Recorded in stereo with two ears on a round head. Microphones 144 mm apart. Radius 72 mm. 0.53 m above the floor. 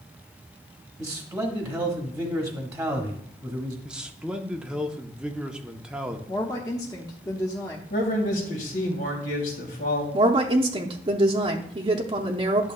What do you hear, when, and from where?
1.0 s a man speaking: 10° right (ahead or behind), 1.2 m
3.9 s a man speaking: 5° right (ahead or behind), 0.7 m
6.3 s a woman speaking: 20° left (ahead or behind), 1.0 m
7.9 s a man speaking: 65° left (ahead or behind), 2.5 m
10.1 s a woman speaking: 30° right (ahead or behind), 0.7 m